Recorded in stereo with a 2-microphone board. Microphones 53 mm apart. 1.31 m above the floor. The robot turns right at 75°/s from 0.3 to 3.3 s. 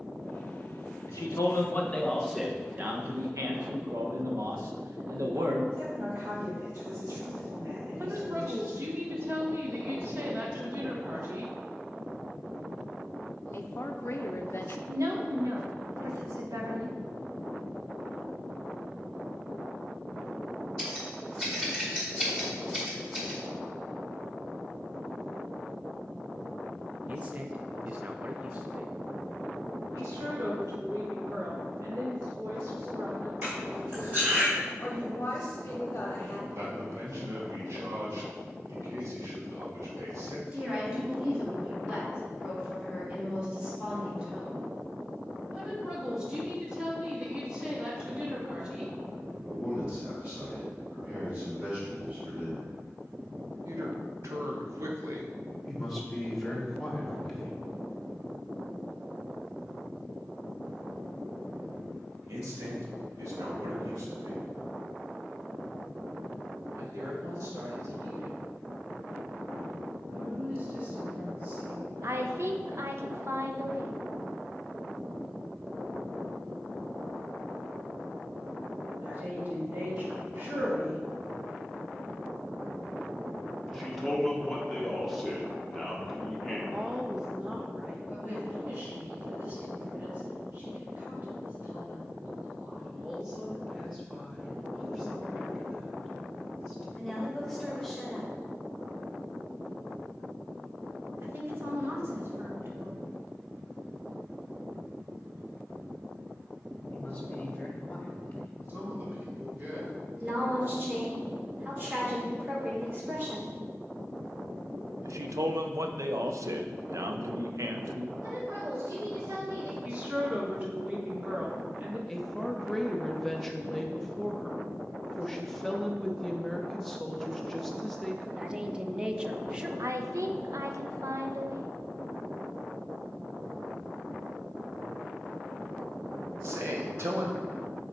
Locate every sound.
1.1 s a man speaking: 90° left, 1.1 m; by 5.7 s 105° right, 1.1 m
5.8 s a woman speaking: 55° right (ahead or behind), 3.5 m
8.0 s a woman speaking: 50° right (ahead or behind), 1.4 m
13.5 s a woman speaking: 50° left (ahead or behind), 0.5 m
14.9 s a woman speaking: 75° right (ahead or behind), 1.3 m
20.8 s scissors: 10° right (ahead or behind), 2 m
27.1 s a man speaking: 30° right (ahead or behind), 0.5 m
29.9 s a woman speaking: 85° right, 2 m
33.4 s cutlery clinking: 35° right (ahead or behind), 3.5 m
34.8 s a woman speaking: 40° left (ahead or behind), 1.1 m
36.5 s a man speaking: 70° right (ahead or behind), 2 m
40.5 s a woman speaking: 20° right (ahead or behind), 3 m
45.5 s a woman speaking: 15° right (ahead or behind), 2 m
49.4 s a man speaking: 30° right (ahead or behind), 3 m
53.7 s a man speaking: 70° right (ahead or behind), 1.2 m
55.7 s a man speaking: 5° left (ahead or behind), 1.4 m
62.3 s a man speaking: 85° right, 2.0 m
66.8 s a woman speaking: 75° right (ahead or behind), 2.5 m
70.1 s a woman speaking: 35° right (ahead or behind), 3 m
72.0 s a woman speaking: 55° right (ahead or behind), 0.8 m
79.0 s a woman speaking: 40° right (ahead or behind), 2 m
83.7 s a man speaking: centre (ahead or behind), 1.6 m
86.7 s a woman speaking: 15° right (ahead or behind), 0.5 m
88.1 s a woman speaking: 30° right (ahead or behind), 3 m
92.8 s a woman speaking: 10° right (ahead or behind), 1.9 m
97.0 s a woman speaking: 5° left (ahead or behind), 1.2 m
101.2 s a woman speaking: 50° right (ahead or behind), 1.6 m
106.9 s a man speaking: 25° left (ahead or behind), 1.7 m
108.7 s a man speaking: 40° right (ahead or behind), 2.5 m
110.2 s a woman speaking: 40° right (ahead or behind), 2 m
115.0 s a man speaking: 80° right, 0.6 m
118.2 s a woman speaking: 75° right (ahead or behind), 2.5 m
119.8 s a woman speaking: 30° right (ahead or behind), 1.5 m
122.1 s a woman speaking: 5° left (ahead or behind), 0.6 m
128.4 s a woman speaking: 15° right (ahead or behind), 0.6 m
129.8 s a woman speaking: 70° right (ahead or behind), 0.6 m
136.4 s a man speaking: 55° right (ahead or behind), 1.1 m